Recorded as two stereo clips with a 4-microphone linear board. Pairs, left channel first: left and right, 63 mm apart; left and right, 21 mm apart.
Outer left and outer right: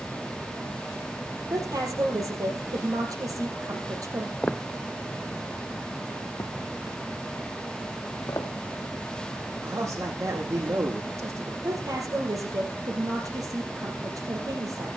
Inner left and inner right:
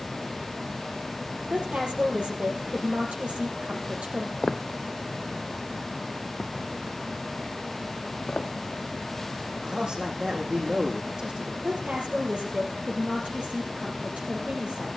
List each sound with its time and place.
1.5 s a woman speaking: 70° right (ahead or behind), 4.5 m
4.4 s footsteps: 15° left (ahead or behind), 0.8 m; by 8.5 s 75° left (ahead or behind), 2.5 m
9.6 s a man speaking: 55° right (ahead or behind), 6 m
11.6 s a woman speaking: 70° right (ahead or behind), 4.5 m